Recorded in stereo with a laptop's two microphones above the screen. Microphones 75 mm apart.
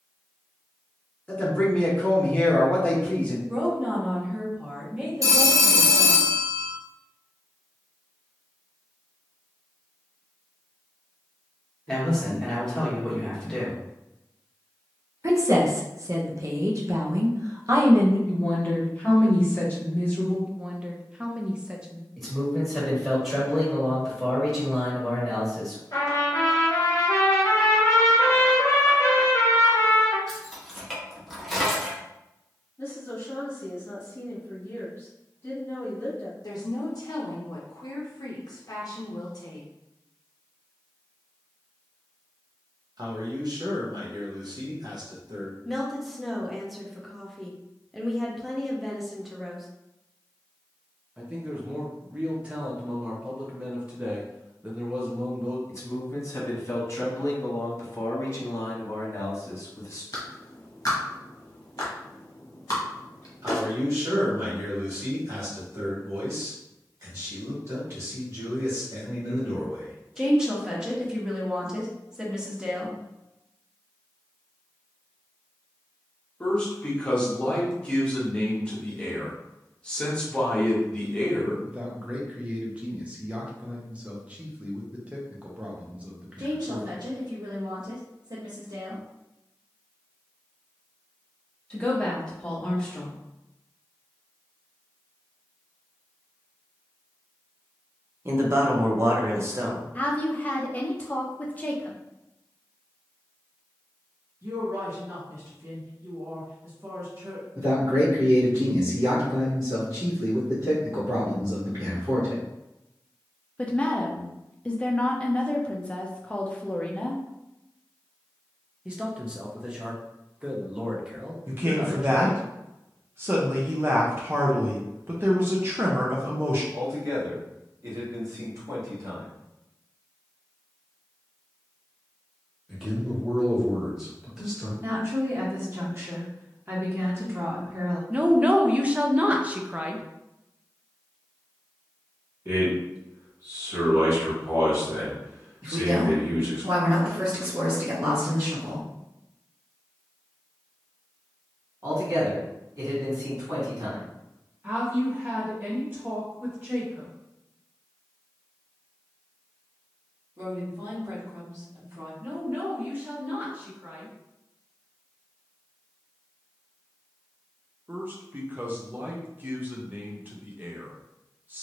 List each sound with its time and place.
1.3 s a man speaking: 20° left (ahead or behind), 1.2 m
3.5 s a woman speaking: 15° right (ahead or behind), 1.0 m
5.2 s a phone ringing: 50° right (ahead or behind), 0.6 m
11.9 s a man speaking: 10° left (ahead or behind), 1.1 m
15.2 s a woman speaking: 45° right (ahead or behind), 0.7 m
18.3 s a woman speaking: 25° left (ahead or behind), 0.8 m
20.5 s a woman speaking: 15° right (ahead or behind), 0.6 m
22.2 s a man speaking: 5° right (ahead or behind), 1.3 m
25.9 s a trumpet: 50° left (ahead or behind), 0.9 m
30.3 s keys jangling: centre (ahead or behind), 0.7 m
32.8 s a woman speaking: 30° left (ahead or behind), 1.2 m
36.4 s a woman speaking: 55° left (ahead or behind), 0.6 m
43.0 s a man speaking: 65° right (ahead or behind), 0.7 m
45.6 s a woman speaking: centre (ahead or behind), 0.6 m
51.2 s a man speaking: 20° right (ahead or behind), 0.8 m
55.7 s a man speaking: 40° left (ahead or behind), 1.2 m
60.1 s a clap: 55° left (ahead or behind), 0.9 m
63.4 s a man speaking: 45° right (ahead or behind), 1.7 m
70.2 s a woman speaking: 10° right (ahead or behind), 1.1 m
76.4 s a man speaking: 15° left (ahead or behind), 0.9 m
81.7 s a man speaking: 20° right (ahead or behind), 0.6 m
86.4 s a woman speaking: 75° right (ahead or behind), 0.8 m
91.7 s a woman speaking: 15° left (ahead or behind), 0.8 m
98.2 s a man speaking: 40° right (ahead or behind), 0.7 m
100.0 s a woman speaking: 25° left (ahead or behind), 0.5 m
104.4 s a woman speaking: 45° right (ahead or behind), 1.8 m
107.5 s a man speaking: 50° right (ahead or behind), 1.4 m
113.6 s a woman speaking: 15° left (ahead or behind), 0.6 m
118.8 s a man speaking: 15° right (ahead or behind), 0.6 m
121.5 s a man speaking: 30° right (ahead or behind), 0.6 m
126.7 s a man speaking: 45° right (ahead or behind), 1.2 m
132.7 s a man speaking: 5° right (ahead or behind), 1.2 m
134.8 s a woman speaking: 35° right (ahead or behind), 1.4 m
138.1 s a woman speaking: 20° right (ahead or behind), 0.5 m
142.4 s a man speaking: 40° right (ahead or behind), 1.7 m
145.6 s a woman speaking: 55° right (ahead or behind), 1.2 m
151.8 s a man speaking: 55° right (ahead or behind), 1.7 m
154.6 s a woman speaking: 30° right (ahead or behind), 1.2 m
160.4 s a woman speaking: 45° right (ahead or behind), 1.3 m
162.2 s a woman speaking: 30° right (ahead or behind), 1.4 m
167.9 s a man speaking: 25° right (ahead or behind), 0.6 m